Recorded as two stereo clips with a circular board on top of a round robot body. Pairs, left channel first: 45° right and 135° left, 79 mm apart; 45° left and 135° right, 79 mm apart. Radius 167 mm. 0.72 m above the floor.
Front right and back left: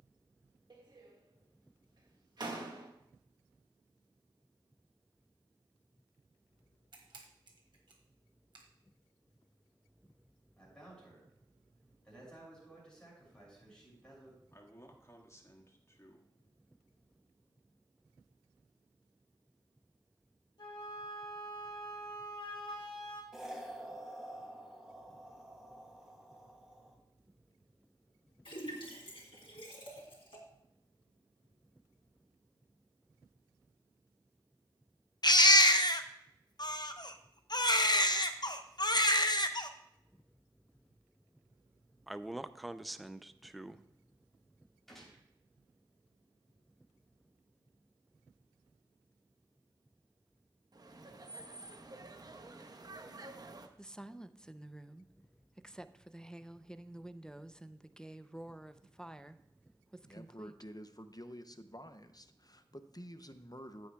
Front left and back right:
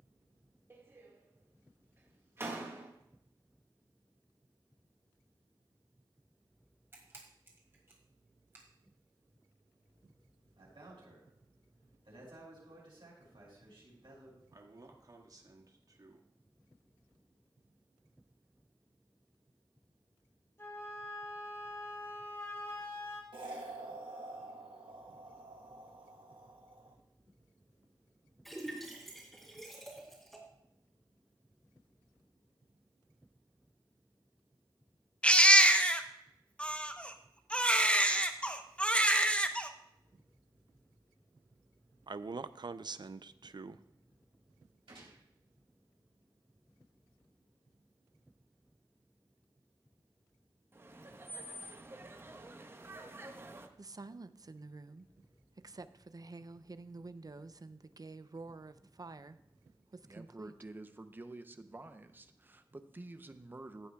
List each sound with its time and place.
0.7 s a door slam: 165° left, 1.9 m
6.9 s a camera shutter: 160° left, 1.5 m
10.6 s a man speaking: 125° right, 5.5 m
14.5 s a man speaking: 100° right, 1.8 m
20.6 s a flute: 15° right, 1.7 m
23.3 s an explosion: 140° right, 1.8 m
28.4 s a splash: 45° right, 2 m
35.2 s a baby crying: 30° right, 0.9 m
42.1 s a man speaking: 135° right, 0.6 m
44.9 s a gunshot: 135° right, 3.5 m
50.7 s laughter: 165° left, 1.3 m
53.8 s a woman speaking: 125° right, 0.7 m
60.0 s a man speaking: 75° right, 0.8 m